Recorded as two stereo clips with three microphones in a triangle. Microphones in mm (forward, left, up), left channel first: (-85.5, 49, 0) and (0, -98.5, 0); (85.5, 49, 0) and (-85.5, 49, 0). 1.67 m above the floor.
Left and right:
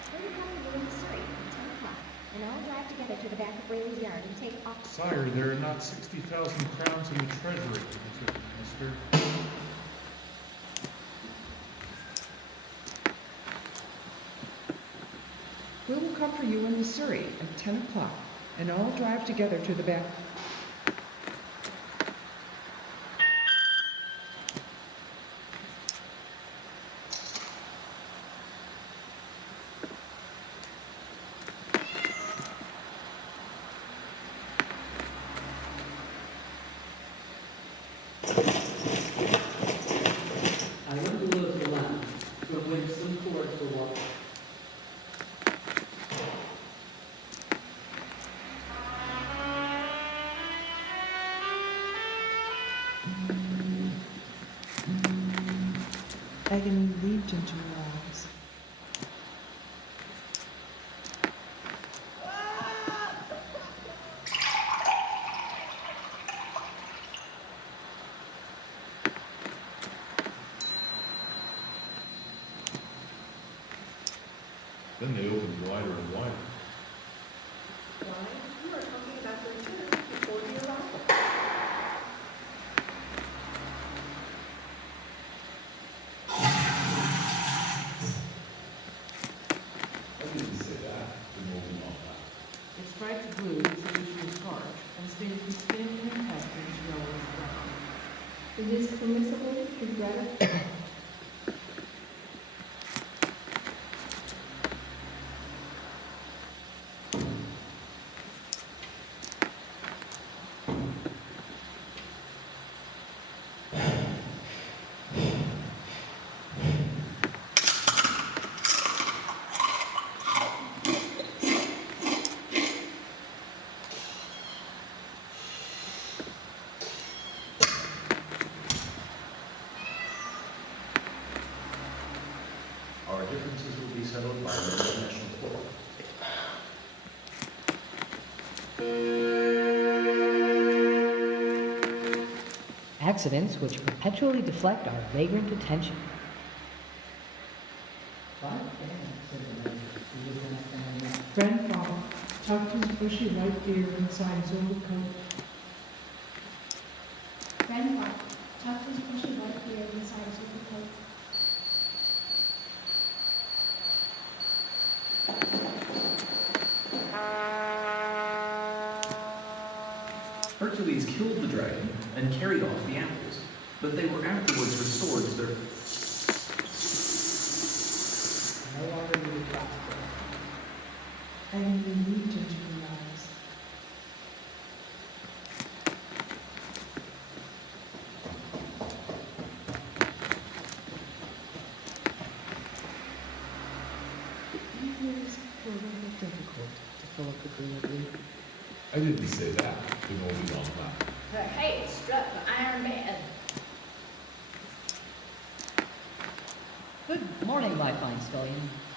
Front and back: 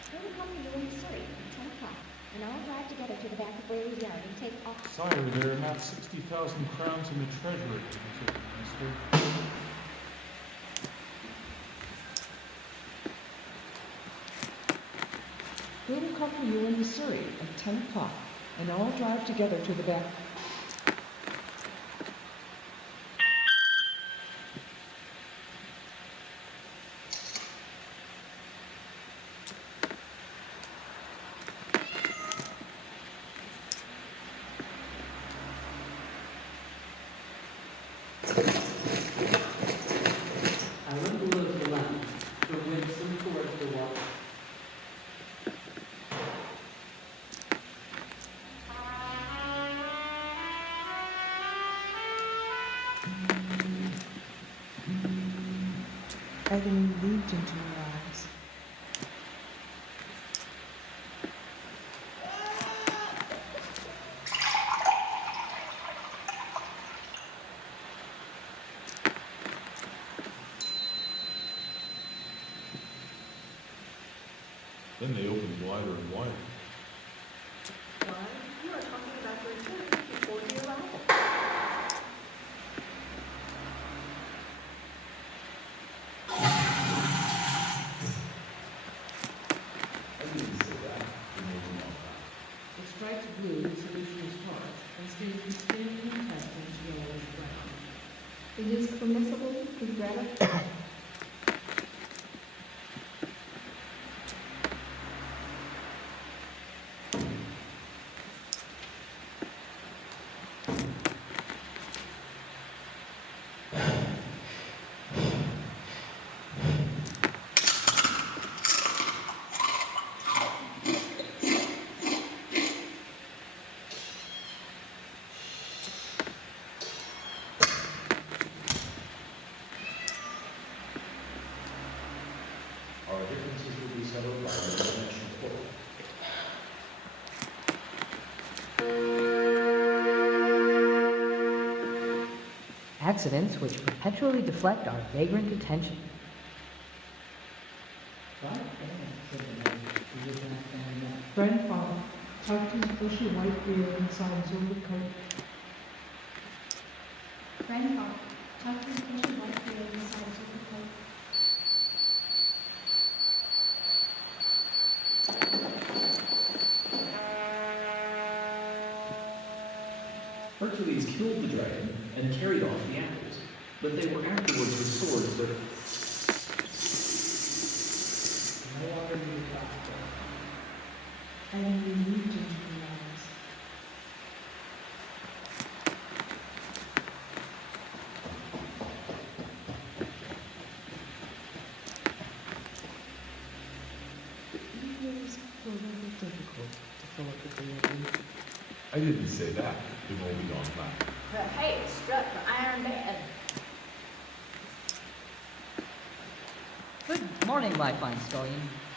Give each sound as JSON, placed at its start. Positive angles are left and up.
{"t": 0.1, "sound": "a woman speaking", "azimuth_deg": -60, "distance_m": 1.1}
{"t": 4.8, "sound": "a man speaking", "azimuth_deg": 125, "distance_m": 0.9}
{"t": 9.1, "sound": "a snare drum", "azimuth_deg": 100, "distance_m": 1.2}
{"t": 11.2, "sound": "a cat meowing", "azimuth_deg": -145, "distance_m": 2.5}
{"t": 15.9, "sound": "a woman speaking", "azimuth_deg": -50, "distance_m": 0.6}
{"t": 20.1, "sound": "a drawer", "azimuth_deg": -125, "distance_m": 4.0}
{"t": 23.2, "sound": "an alarm", "azimuth_deg": 85, "distance_m": 0.7}
{"t": 27.1, "sound": "tape being pulled", "azimuth_deg": -15, "distance_m": 1.4}
{"t": 31.8, "sound": "a cat meowing", "azimuth_deg": 140, "distance_m": 2.0}
{"t": 38.2, "sound": "a rattle", "azimuth_deg": 165, "distance_m": 0.5}
{"t": 40.9, "sound": "a man speaking", "azimuth_deg": 140, "distance_m": 4.0}
{"t": 44.0, "sound": "a gunshot", "azimuth_deg": 105, "distance_m": 0.7}
{"t": 48.7, "sound": "a trumpet", "azimuth_deg": -115, "distance_m": 2.5}
{"t": 53.0, "sound": "a phone buzzing", "azimuth_deg": -115, "distance_m": 0.6}
{"t": 56.5, "sound": "a woman speaking", "azimuth_deg": 110, "distance_m": 0.5}
{"t": 62.2, "sound": "crying", "azimuth_deg": 45, "distance_m": 0.9}
{"t": 64.3, "sound": "a splash", "azimuth_deg": 110, "distance_m": 1.2}
{"t": 70.3, "sound": "a chime", "azimuth_deg": -15, "distance_m": 0.9}
{"t": 75.0, "sound": "a man speaking", "azimuth_deg": 135, "distance_m": 1.1}
{"t": 78.0, "sound": "a woman speaking", "azimuth_deg": 115, "distance_m": 1.6}
{"t": 81.1, "sound": "a clap", "azimuth_deg": 95, "distance_m": 1.4}
{"t": 86.3, "sound": "a toilet flushing", "azimuth_deg": -95, "distance_m": 1.9}
{"t": 90.2, "sound": "a man speaking", "azimuth_deg": 155, "distance_m": 4.0}
{"t": 92.8, "sound": "a woman speaking", "azimuth_deg": -160, "distance_m": 1.7}
{"t": 98.6, "sound": "a woman speaking", "azimuth_deg": -90, "distance_m": 1.0}
{"t": 100.4, "sound": "a cough", "azimuth_deg": 105, "distance_m": 0.5}
{"t": 107.1, "sound": "a cupboard door", "azimuth_deg": -90, "distance_m": 1.1}
{"t": 113.7, "sound": "breathing", "azimuth_deg": 85, "distance_m": 1.1}
{"t": 117.6, "sound": "chewing", "azimuth_deg": -25, "distance_m": 0.9}
{"t": 123.9, "sound": "a squeak", "azimuth_deg": -165, "distance_m": 3.0}
{"t": 127.6, "sound": "a sliding door", "azimuth_deg": 110, "distance_m": 1.1}
{"t": 129.7, "sound": "a cat meowing", "azimuth_deg": -150, "distance_m": 3.5}
{"t": 133.1, "sound": "a man speaking", "azimuth_deg": -150, "distance_m": 3.5}
{"t": 134.5, "sound": "a gasp", "azimuth_deg": -165, "distance_m": 1.0}
{"t": 138.8, "sound": "a violin", "azimuth_deg": 80, "distance_m": 1.1}
{"t": 143.0, "sound": "a man speaking", "azimuth_deg": -105, "distance_m": 0.6}
{"t": 148.4, "sound": "a man speaking", "azimuth_deg": 165, "distance_m": 2.0}
{"t": 151.4, "sound": "a woman speaking", "azimuth_deg": -65, "distance_m": 1.1}
{"t": 157.7, "sound": "a woman speaking", "azimuth_deg": 155, "distance_m": 2.0}
{"t": 161.3, "sound": "an alarm clock", "azimuth_deg": 135, "distance_m": 2.5}
{"t": 167.1, "sound": "a trumpet", "azimuth_deg": -160, "distance_m": 0.5}
{"t": 170.6, "sound": "a man speaking", "azimuth_deg": -145, "distance_m": 2.5}
{"t": 174.5, "sound": "a running tap", "azimuth_deg": 170, "distance_m": 1.1}
{"t": 178.6, "sound": "a man speaking", "azimuth_deg": -170, "distance_m": 1.6}
{"t": 181.5, "sound": "a woman speaking", "azimuth_deg": -150, "distance_m": 2.5}
{"t": 187.9, "sound": "running footsteps", "azimuth_deg": -125, "distance_m": 4.0}
{"t": 194.4, "sound": "a woman speaking", "azimuth_deg": -115, "distance_m": 0.8}
{"t": 198.9, "sound": "a man speaking", "azimuth_deg": 105, "distance_m": 1.5}
{"t": 201.3, "sound": "a woman speaking", "azimuth_deg": 110, "distance_m": 1.5}
{"t": 207.1, "sound": "a man speaking", "azimuth_deg": 85, "distance_m": 0.7}